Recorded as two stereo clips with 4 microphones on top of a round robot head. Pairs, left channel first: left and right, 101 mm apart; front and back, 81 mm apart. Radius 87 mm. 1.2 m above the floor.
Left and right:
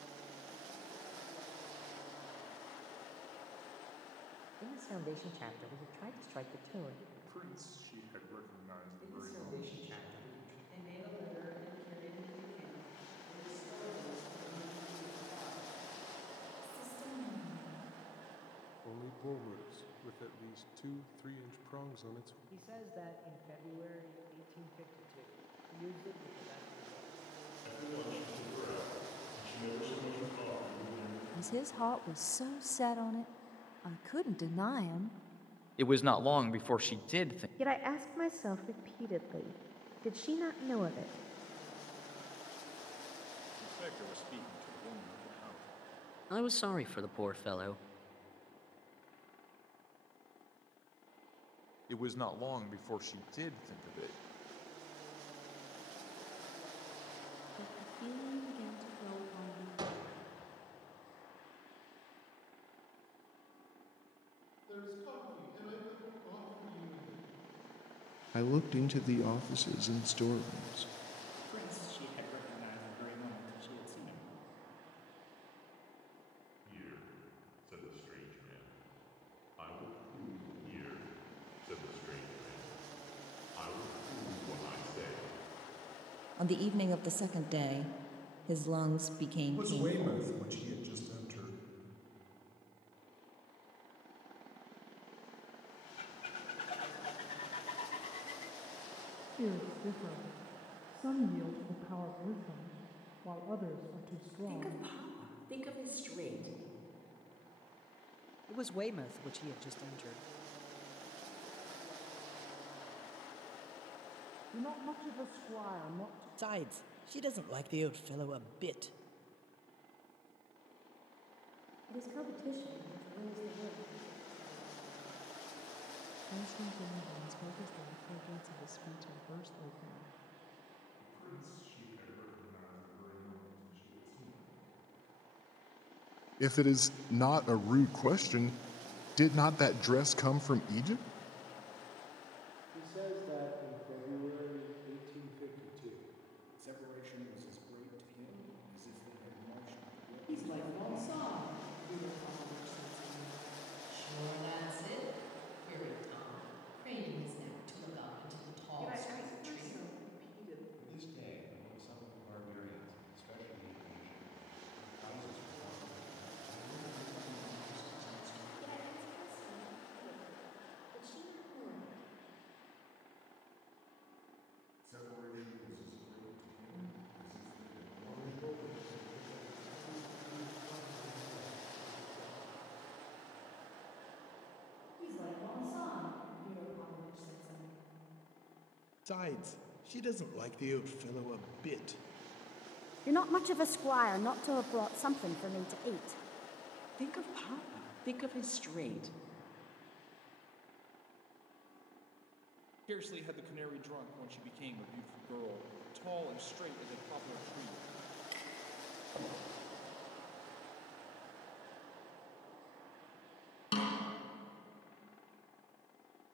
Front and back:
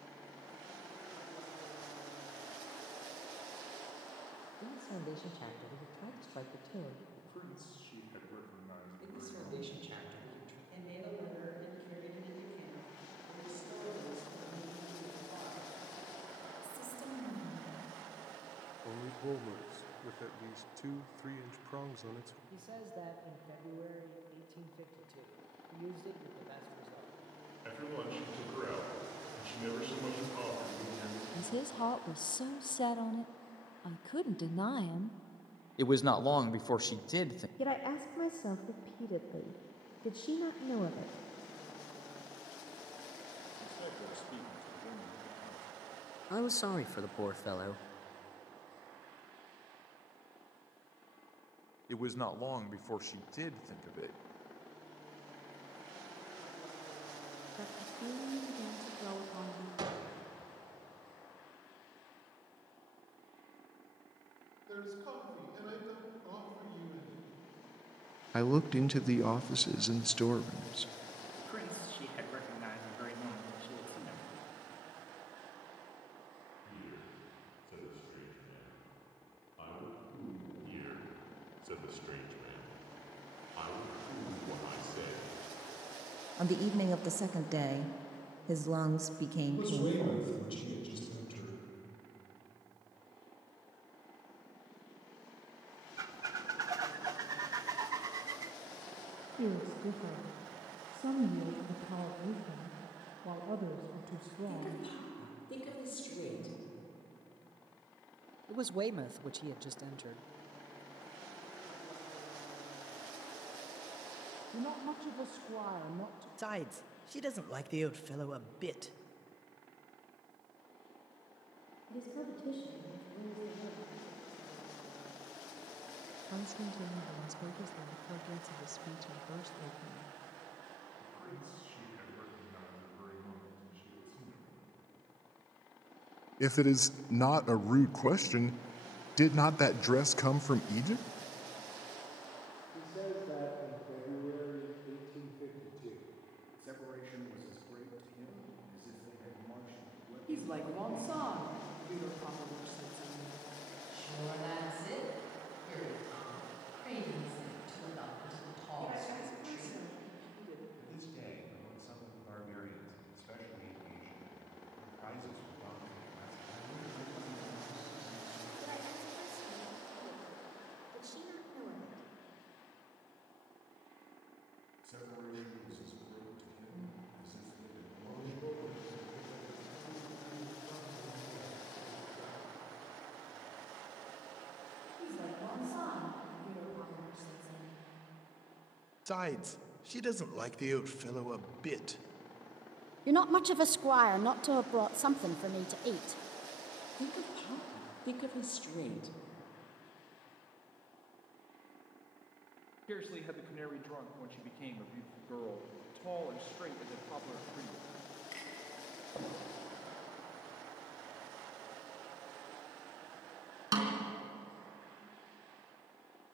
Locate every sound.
4.6 s a man speaking: 25° right, 1.4 m
7.2 s a man speaking: 35° right, 2.5 m
9.0 s a man speaking: 160° right, 5.5 m
10.7 s a woman speaking: straight behind, 7.5 m
16.6 s a woman speaking: 175° left, 4.5 m
18.9 s a man speaking: 135° left, 0.9 m
22.5 s a man speaking: 170° right, 1.6 m
27.6 s a man speaking: 110° left, 4.5 m
31.3 s a woman speaking: 30° left, 0.6 m
35.8 s a man speaking: 15° left, 0.7 m
37.6 s a woman speaking: 10° right, 0.8 m
43.6 s a man speaking: 10° right, 2.0 m
46.3 s a man speaking: 15° left, 0.5 m
51.9 s a man speaking: 45° left, 0.7 m
57.6 s a woman speaking: 125° left, 1.8 m
59.8 s a gunshot: 140° right, 1.6 m
64.7 s a man speaking: 140° left, 5.5 m
68.3 s a man speaking: 85° left, 0.5 m
71.4 s a man speaking: 75° left, 3.5 m
76.7 s a man speaking: 10° right, 5 m
80.6 s a man speaking: 170° left, 4.5 m
86.4 s a woman speaking: 125° right, 0.9 m
89.5 s a man speaking: 25° right, 5 m
96.0 s a squeak: 135° left, 0.6 m
99.4 s a woman speaking: 170° right, 1.3 m
104.5 s a woman speaking: 15° right, 5 m
108.5 s a man speaking: 175° left, 0.6 m
114.5 s a woman speaking: 165° right, 0.7 m
116.4 s a man speaking: 90° right, 0.7 m
121.9 s a woman speaking: 30° right, 2.5 m
126.3 s a woman speaking: 145° left, 1.3 m
131.0 s a man speaking: 110° left, 7.5 m
136.4 s a man speaking: 45° left, 0.5 m
142.7 s a man speaking: 55° right, 2.5 m
146.6 s a man speaking: 100° right, 3 m
150.3 s a woman speaking: 110° left, 3 m
153.9 s a woman speaking: 95° right, 6.5 m
158.8 s a woman speaking: 175° right, 4.5 m
160.8 s a man speaking: 60° left, 7.5 m
166.5 s a man speaking: 95° right, 6 m
168.6 s a woman speaking: 140° left, 4.5 m
174.8 s a man speaking: 160° right, 6.5 m
178.1 s a man speaking: 40° left, 4.5 m
185.0 s a woman speaking: 150° left, 6 m
189.1 s a man speaking: 90° left, 1.1 m
193.1 s a woman speaking: 160° left, 0.6 m
197.0 s a woman speaking: 10° left, 1.7 m
202.9 s a man speaking: 75° right, 1.5 m
208.3 s tapping: 60° right, 5 m
213.7 s a snare drum: 140° left, 4 m